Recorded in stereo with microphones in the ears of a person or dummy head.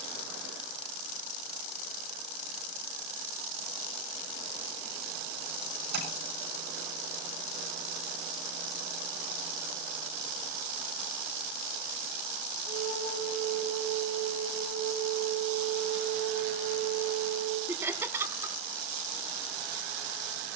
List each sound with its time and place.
5.9 s tapping: 65° right (ahead or behind), 6.5 m
12.7 s a flute: 30° left (ahead or behind), 3.5 m
17.7 s laughter: 15° right (ahead or behind), 2.5 m